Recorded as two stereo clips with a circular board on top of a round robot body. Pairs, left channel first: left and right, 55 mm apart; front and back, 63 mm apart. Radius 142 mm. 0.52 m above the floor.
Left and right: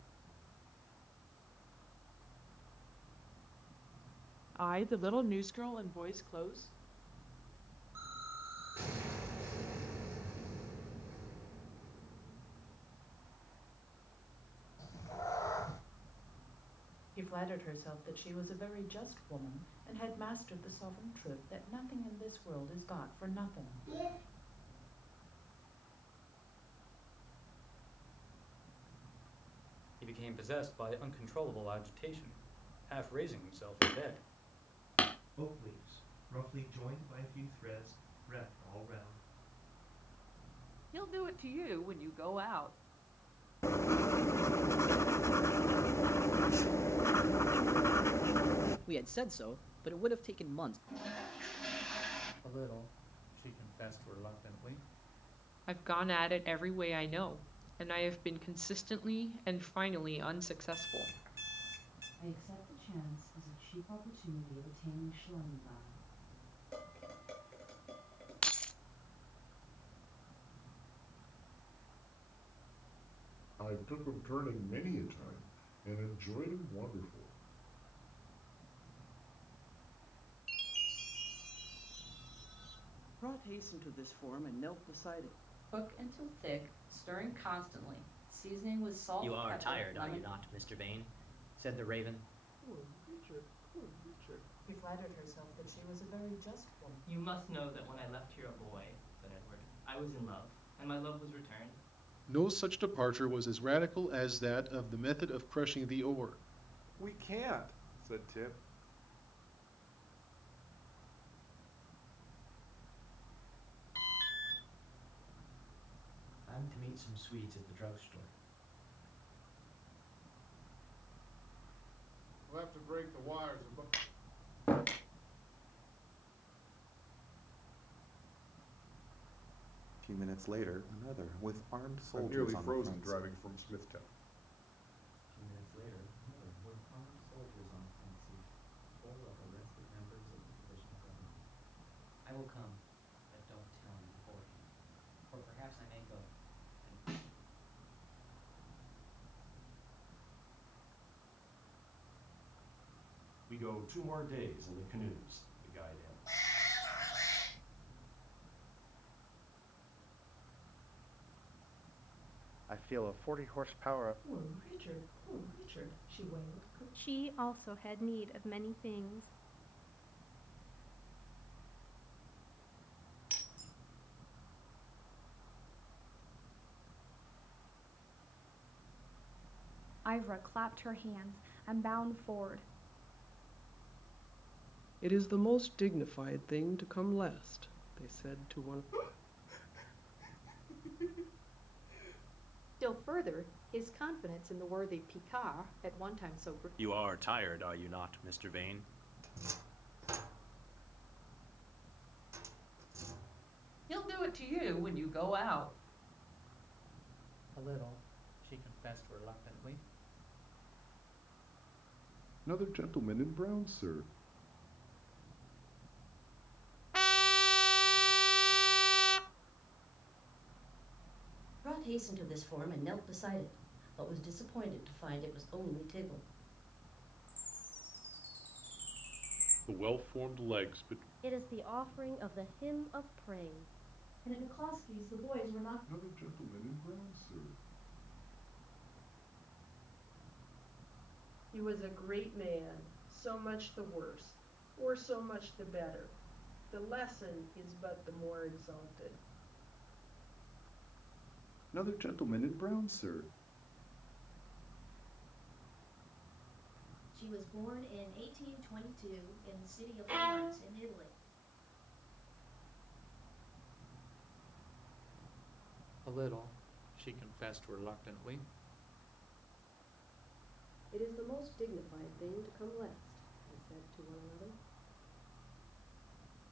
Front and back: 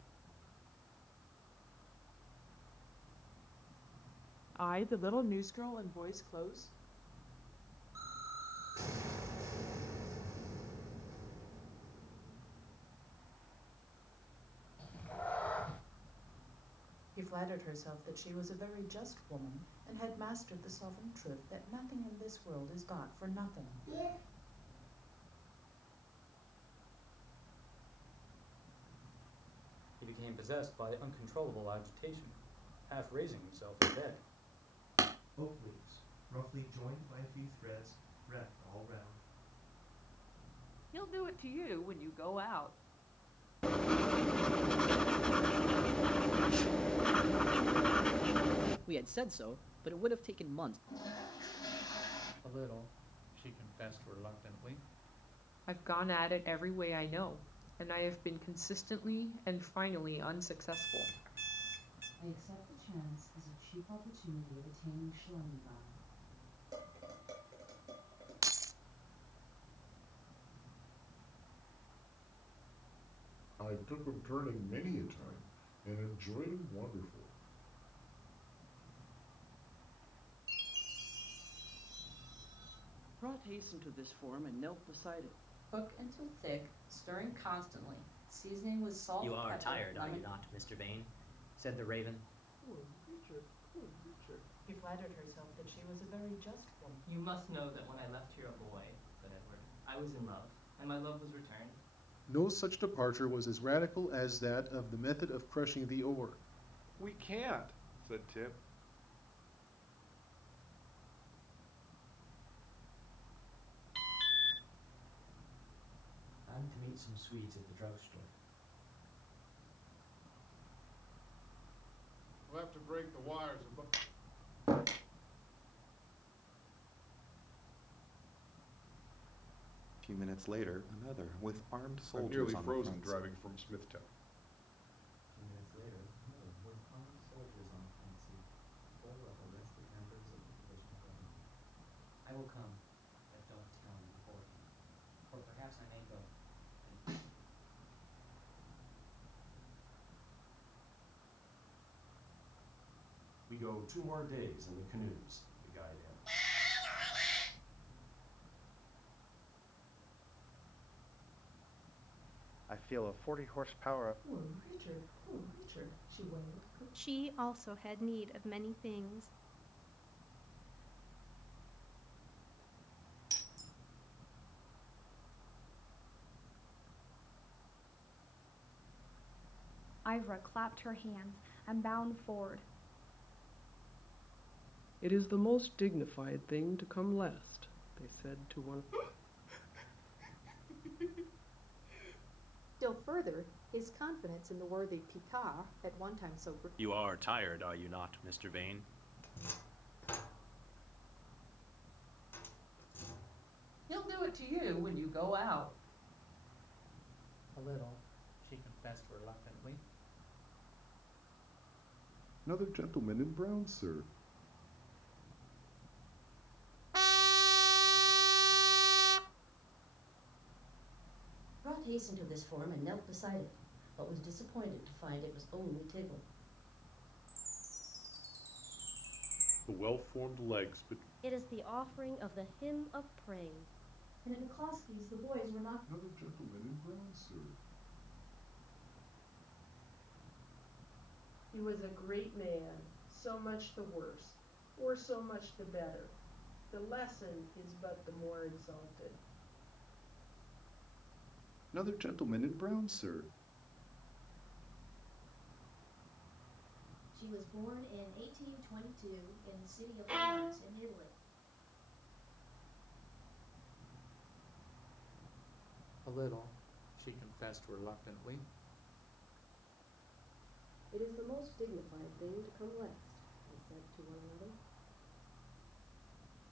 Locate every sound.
4.5 s a woman speaking: 80° right, 0.7 m; by 6.7 s 25° left, 1.9 m
8.0 s an explosion: 140° right, 7 m
14.8 s a cat meowing: 70° left, 1.3 m
17.2 s a woman speaking: 145° left, 3 m
23.9 s a child speaking: 140° right, 7 m
30.0 s a man speaking: straight behind, 2.5 m
33.8 s hammering: 150° left, 0.9 m
35.4 s a man speaking: 145° right, 10 m
40.9 s a woman speaking: 50° right, 1.5 m
43.6 s writing: 75° left, 0.6 m
48.9 s a man speaking: 135° left, 0.8 m
50.9 s a toilet flushing: 10° left, 2.5 m
52.4 s a man speaking: 115° left, 3 m
55.7 s a woman speaking: 15° left, 1.5 m
60.7 s an alarm clock: 125° right, 3 m
62.2 s a woman speaking: 150° left, 7 m
66.7 s dishes clattering: 165° left, 8 m
68.4 s keys jangling: 155° left, 0.6 m
73.6 s a man speaking: 60° left, 3 m
80.5 s a chime: 170° left, 4 m
83.2 s a woman speaking: 120° left, 1.9 m
85.7 s a woman speaking: 145° right, 4.5 m
89.2 s a man speaking: 45° right, 2.5 m
92.6 s a woman speaking: 40° right, 2 m
94.7 s a woman speaking: 65° left, 5.5 m
97.1 s a woman speaking: 155° left, 6 m
102.3 s a man speaking: 15° right, 1.3 m
107.0 s a man speaking: 115° right, 1.8 m
114.0 s an alarm: 85° left, 5 m
116.5 s a man speaking: 175° left, 9 m
122.5 s a man speaking: 100° right, 3.5 m
123.9 s tapping: 155° left, 4 m
130.0 s a man speaking: 105° right, 1.6 m
132.2 s a man speaking: 70° left, 2.5 m
135.3 s a man speaking: 155° right, 7 m
142.2 s a man speaking: 150° right, 6.5 m
147.1 s a snare drum: straight behind, 9 m
153.5 s a man speaking: 145° right, 4.5 m
156.3 s a shout: 80° left, 4 m
162.7 s a man speaking: 55° right, 0.9 m
164.2 s a woman speaking: 155° right, 6.5 m
166.9 s a woman speaking: 105° left, 0.9 m
173.3 s breaking glass: 155° right, 4.5 m
180.1 s a woman speaking: 55° right, 1.3 m
185.0 s a woman speaking: 40° left, 1.1 m
188.9 s a giggle: 80° left, 2.5 m
192.8 s a woman speaking: 160° right, 1.9 m
196.8 s a man speaking: 125° right, 1.0 m
199.2 s a cupboard door: 55° right, 1.3 m
203.9 s a woman speaking: 175° left, 3.5 m
207.6 s a man speaking: 45° right, 3 m
212.5 s a man speaking: 145° right, 1.0 m
216.9 s a trumpet: 165° left, 0.6 m
221.6 s a woman speaking: 175° right, 5.5 m
227.3 s a chime: 145° left, 7 m
229.7 s a man speaking: 35° right, 1.3 m
231.2 s a woman speaking: 95° right, 1.3 m
234.2 s a woman speaking: 155° left, 6.5 m
235.9 s a man speaking: 150° left, 6.5 m
241.5 s a woman speaking: 40° right, 3.5 m
251.7 s a man speaking: 110° left, 1.8 m
257.1 s a woman speaking: 175° left, 9.5 m
260.1 s a violin: 125° right, 1.3 m
266.1 s a man speaking: 20° right, 1.8 m
270.9 s a woman speaking: 175° left, 2 m